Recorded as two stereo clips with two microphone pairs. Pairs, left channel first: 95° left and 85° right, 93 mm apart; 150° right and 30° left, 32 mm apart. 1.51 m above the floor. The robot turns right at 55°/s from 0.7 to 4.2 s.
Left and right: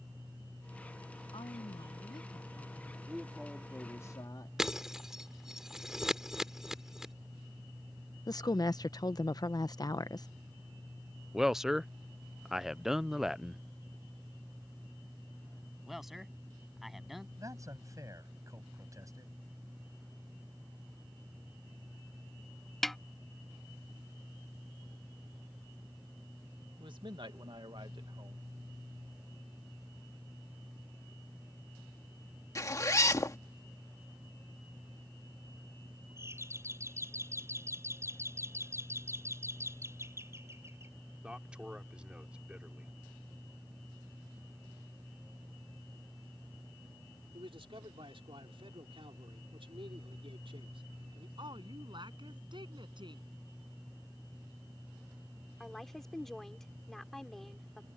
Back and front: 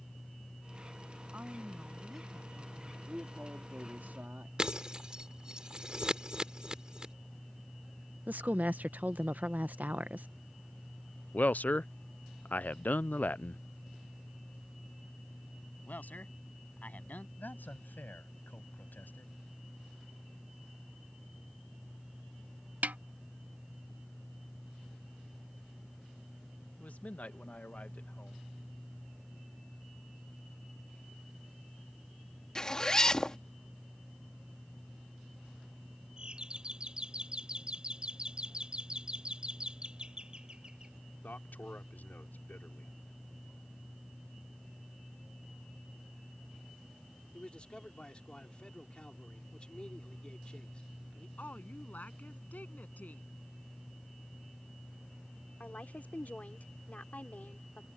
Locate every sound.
1.3 s a woman speaking: 70° left; by 3.0 s 160° left
3.1 s a man speaking: 10° right; by 4.5 s 50° left
4.6 s breaking glass: 5° right
8.3 s a woman speaking: 55° left
11.3 s a man speaking: 175° right
15.9 s a man speaking: 175° right
17.4 s a man speaking: 140° right
22.8 s a snare drum: 10° left
26.8 s a man speaking: 115° right
32.5 s a zipper: 145° left
36.2 s a doorbell: 30° right
41.2 s a man speaking: 165° right
47.3 s a man speaking: 95° right
51.4 s a woman speaking: 115° right
55.6 s a woman speaking: straight behind